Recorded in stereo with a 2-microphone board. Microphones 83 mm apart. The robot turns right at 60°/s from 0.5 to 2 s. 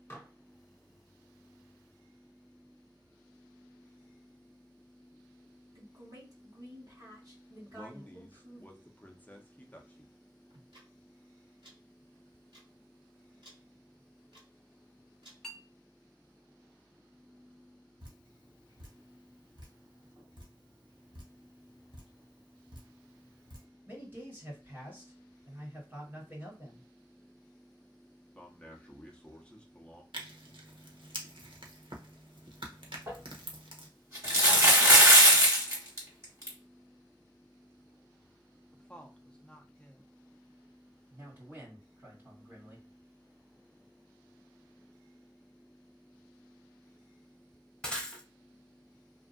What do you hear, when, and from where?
0.1 s dishes clattering: 25° left (ahead or behind), 0.9 m
5.8 s a woman speaking: 45° right (ahead or behind), 1.4 m
7.7 s a man speaking: 25° left (ahead or behind), 0.6 m
10.5 s ticking: 70° right (ahead or behind), 1.5 m
15.4 s a clink: 10° left (ahead or behind), 0.8 m
18.0 s dripping: 85° right, 1.5 m
23.9 s a man speaking: 30° right (ahead or behind), 2.0 m
28.4 s a man speaking: 15° left (ahead or behind), 0.8 m
30.1 s tearing paper: 85° right, 0.7 m
33.1 s crumpling: 40° right (ahead or behind), 1.8 m
38.7 s a woman speaking: 15° left (ahead or behind), 0.6 m
41.1 s a man speaking: 30° right (ahead or behind), 1.9 m
47.8 s breaking glass: 10° left (ahead or behind), 1.0 m